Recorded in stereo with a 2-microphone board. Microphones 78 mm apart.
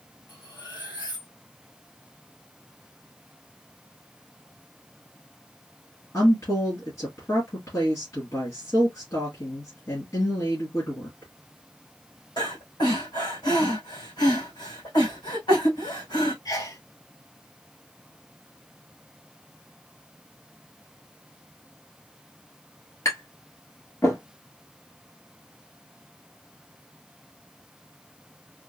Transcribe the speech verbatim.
I'm told it's a proper place to buy silk stockings and inlaid woodwork.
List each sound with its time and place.
0.3 s cutlery clinking: 65° left (ahead or behind), 1.6 m
6.1 s a woman speaking: 45° left (ahead or behind), 2 m
12.4 s breathing: 70° left (ahead or behind), 3 m
16.4 s a sneeze: 50° left (ahead or behind), 3.5 m
23.1 s tapping: 40° left (ahead or behind), 1.4 m